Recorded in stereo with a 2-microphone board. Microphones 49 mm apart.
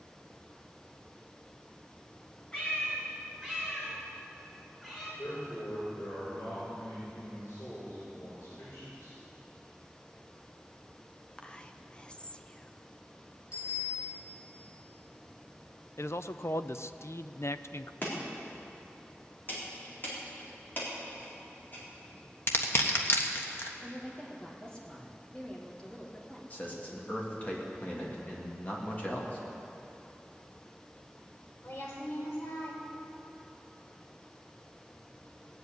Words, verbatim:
Therefore, there are not many human souls in one species. I miss you. It is also called the steed-necked incarnate. It says it's an Earth-type planet and not much else.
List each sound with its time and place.
2.5 s a cat meowing: 25° left (ahead or behind), 5.5 m; by 5.1 s 10° left (ahead or behind), 7 m
5.2 s a man speaking: 75° left (ahead or behind), 6 m
11.4 s whispering: 20° left (ahead or behind), 0.8 m
13.5 s a bicycle bell: 80° left, 4 m
16.0 s a man speaking: 65° left (ahead or behind), 0.5 m
18.0 s chopping: 45° left (ahead or behind), 4 m
22.5 s crushing: 55° left (ahead or behind), 1.3 m
23.8 s a woman speaking: 20° left (ahead or behind), 2 m
26.5 s a man speaking: 35° left (ahead or behind), 3 m
31.6 s a woman speaking: 80° left, 5 m